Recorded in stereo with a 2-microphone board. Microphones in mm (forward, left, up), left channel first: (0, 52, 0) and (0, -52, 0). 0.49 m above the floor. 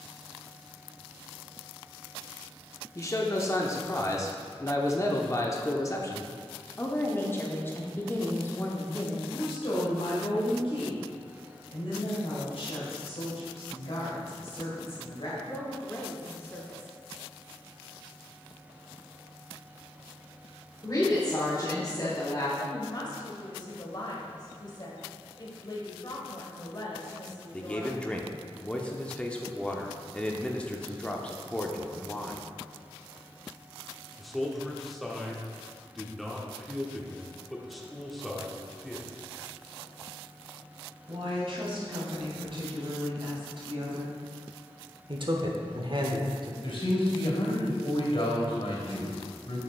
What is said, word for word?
He showed no sign of surprise, and I was nettled by its cool reception. Over a nature which at the beginning was one to finish, restored my golden key. And then the crowd shouts the soldiers, the guards, the servants, the rat roll of rain in the service. Read it, Sergeant, said the latter. The master would see the lions, he said. If Lady Throckmorton will let us. They gave him drink, moistened his face with water, and administered some drops of cordial and wine. The soldier inside did not appeal to him, but the school side did. Why a trust company particularly asked the other? He took it and handed it to him. There seems to be one hundred forty dollars and nineteen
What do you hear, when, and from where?
3.0 s a man speaking: 30° left (ahead or behind), 0.7 m
6.8 s a woman speaking: 20° left (ahead or behind), 0.9 m
9.3 s a woman speaking: 60° left (ahead or behind), 2.5 m
15.4 s a woman speaking: 20° left (ahead or behind), 0.9 m
20.8 s a woman speaking: 40° left (ahead or behind), 1.6 m
22.6 s a woman speaking: 40° left (ahead or behind), 1.8 m
27.5 s a man speaking: 10° left (ahead or behind), 0.7 m
34.2 s a man speaking: centre (ahead or behind), 1.0 m
41.1 s a woman speaking: 55° right (ahead or behind), 2.5 m
45.1 s a man speaking: 50° right (ahead or behind), 1.0 m
46.6 s a man speaking: 60° left (ahead or behind), 3 m